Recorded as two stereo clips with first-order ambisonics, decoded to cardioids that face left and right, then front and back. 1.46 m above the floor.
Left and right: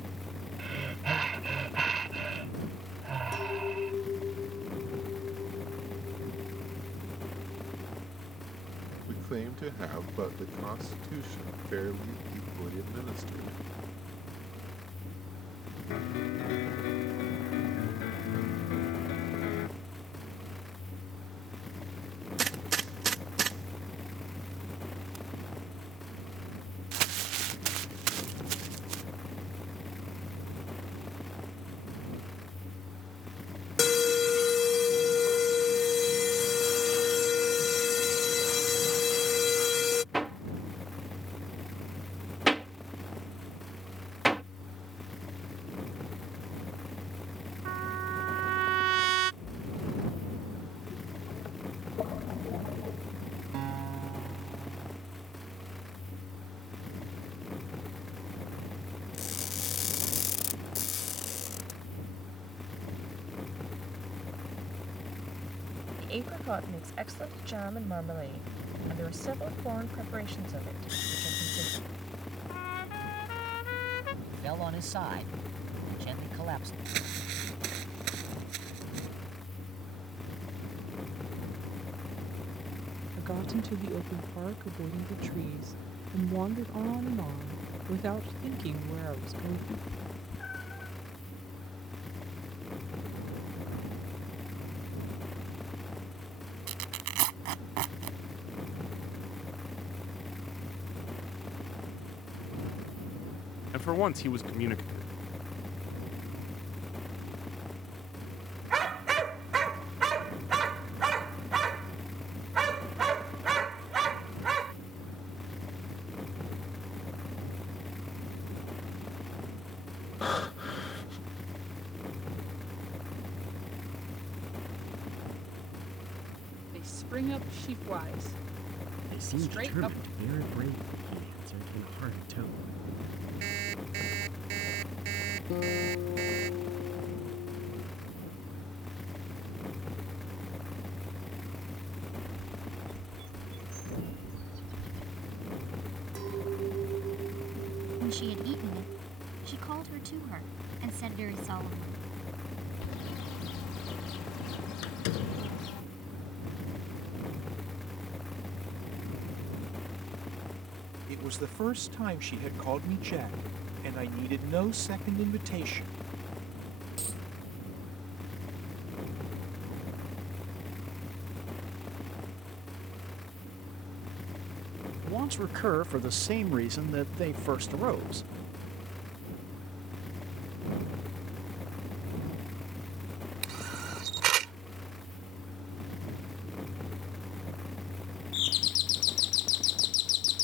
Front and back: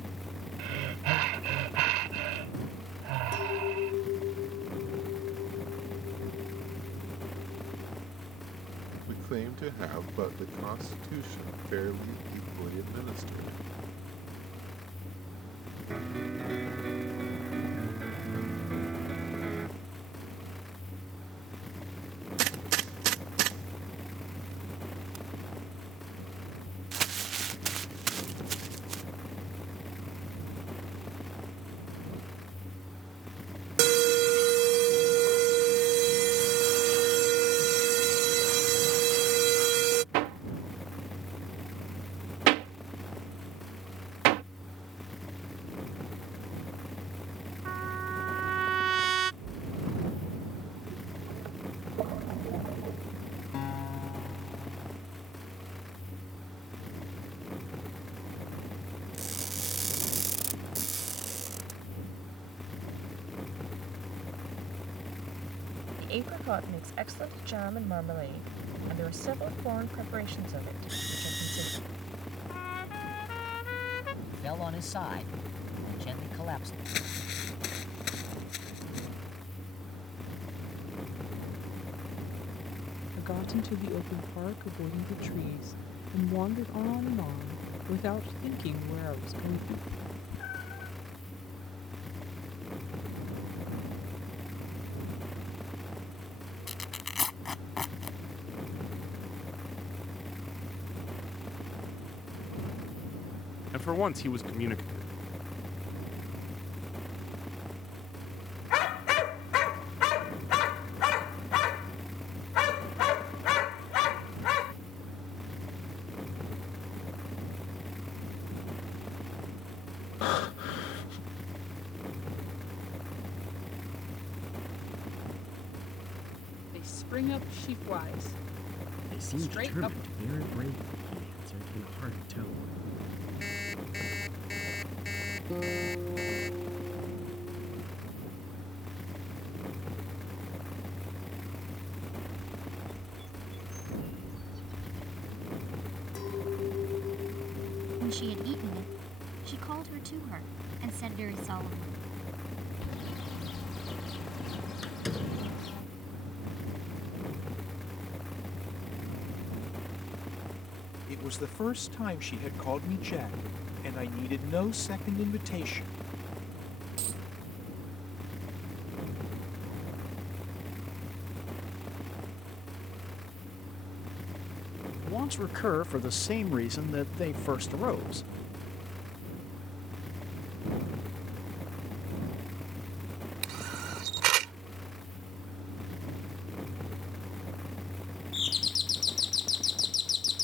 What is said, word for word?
We claim to have but the Constitution fairly equally administered. Apricot makes excellent jam and marmalade, and there are several foreign preparations of it, which are considered. He fell on his side and gently collapsed. I got into the open park, avoiding the trees, and wandered on and on, without thinking where I was going. And for once, he was communicative. They spring up sheepwise. They seem Straight determined up. to bear it bravely, he answered in a hearty tone. When she had eaten it, she called her to her and said very solemnly, It was the first time she had called me Jack, and I needed no second invitation. Wants recur for the same reason that they first arose.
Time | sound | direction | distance
0.6 | breathing | 160° right | ?
3.3 | a clink | 20° left | ?
9.1 | a man speaking | 155° right | ?
15.9 | a piano | 100° left | ?
22.4 | a gunshot | 155° right | ?
26.9 | crumpling | 120° right | ?
33.8 | an alarm | 155° left | ?
40.1 | hammering | 175° right | ?
47.6 | a trumpet | 120° right | ?
49.4 | a splash | 145° left | ?
53.5 | a guitar | 50° right | ?
59.1 | crushing | 115° left | ?
66.0 | a woman speaking | 165° right | ?
70.9 | a drill | 90° left | ?
72.5 | a trumpet | 55° left | ?
74.2 | a man speaking | 65° right | ?
76.8 | crumpling | 50° right | ?
83.2 | a woman speaking | 30° right | ?
89.7 | a cat meowing | 20° left | ?
96.7 | tearing paper | 75° right | ?
103.7 | a man speaking | 65° left | ?
108.7 | a dog barking | 25° right | ?
120.2 | breathing | 15° left | ?
126.7 | a woman speaking | 25° right | ?
129.0 | a woman speaking | 90° right | ?
133.4 | an alarm clock | 80° right | ?
135.5 | a guitar | 85° left | ?
142.1 | a bird | 95° right | ?
146.2 | a clink | 45° right | ?
148.0 | a woman speaking | 125° right | ?
152.8 | a bird | 60° left | ?
154.8 | a door slam | 80° left | ?
161.1 | a man speaking | 60° right | ?
167.0 | a dropped coin | 170° right | ?
175.0 | a man speaking | 60° right | ?
183.4 | a camera shutter | 140° right | ?
188.3 | a doorbell | 65° left | ?